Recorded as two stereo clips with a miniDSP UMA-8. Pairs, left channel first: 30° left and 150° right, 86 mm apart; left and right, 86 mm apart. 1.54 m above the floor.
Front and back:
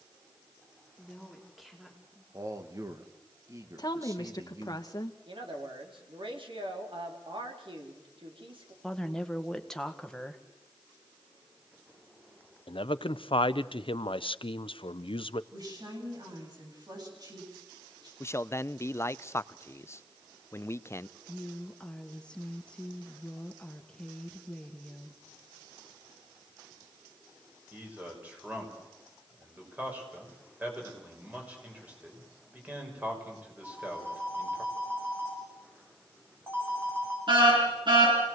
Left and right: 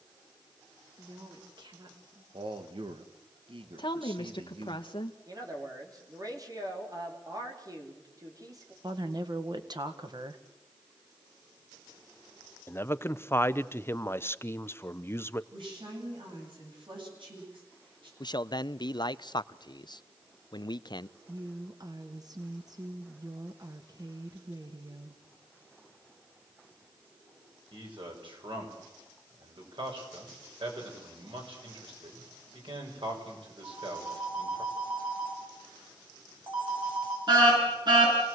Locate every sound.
1.0 s a woman speaking: 55° right, 3.5 m; by 2.2 s 65° right, 3 m
2.3 s a man speaking: 100° right, 1.8 m
3.8 s a woman speaking: 75° left, 1.2 m
5.3 s a man speaking: 135° right, 3.5 m
8.8 s a woman speaking: 50° right, 1.8 m
12.7 s a man speaking: 30° left, 0.7 m
15.5 s a woman speaking: 110° right, 10 m
18.2 s a man speaking: 80° left, 0.5 m
21.3 s a woman speaking: 50° right, 1.6 m
27.7 s a man speaking: 75° right, 6 m
33.6 s a phone ringing: 80° right, 6 m
37.3 s a car horn: 125° right, 8.5 m